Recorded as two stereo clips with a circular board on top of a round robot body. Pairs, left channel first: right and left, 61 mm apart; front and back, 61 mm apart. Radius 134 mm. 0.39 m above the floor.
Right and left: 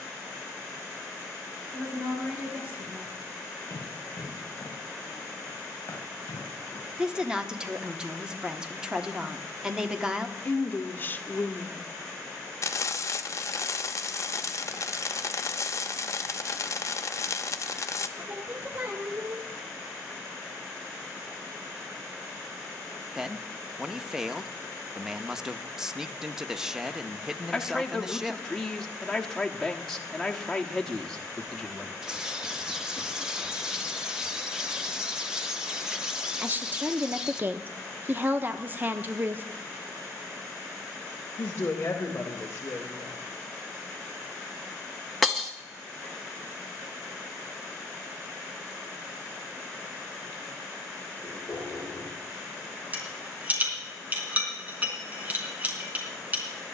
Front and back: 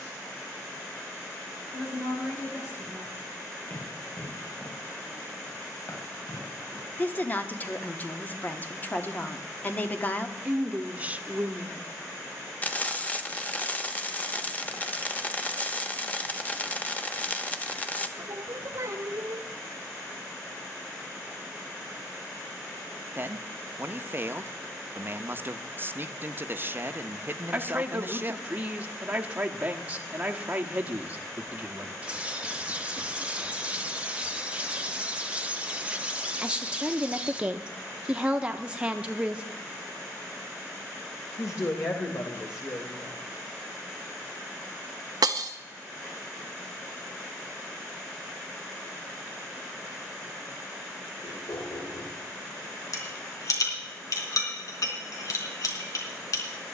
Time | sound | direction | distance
1.7 | a woman speaking | 35° left | 5 m
3.7 | running footsteps | 40° right | 6 m
7.0 | a woman speaking | 25° left | 1.4 m
10.4 | a woman speaking | 130° right | 1.1 m
12.6 | frying | 65° right | 1.2 m
18.2 | singing | 150° left | 1.3 m
23.1 | a man speaking | 165° left | 0.9 m
27.5 | a man speaking | 170° right | 1.4 m
32.0 | a bird | 150° left | 1.3 m
36.4 | a woman speaking | 120° left | 0.9 m
41.4 | a woman speaking | 35° right | 2.0 m
45.2 | breaking glass | straight behind | 0.5 m
51.2 | knocking | 5° right | 9 m
52.9 | a rattle | 25° left | 3.5 m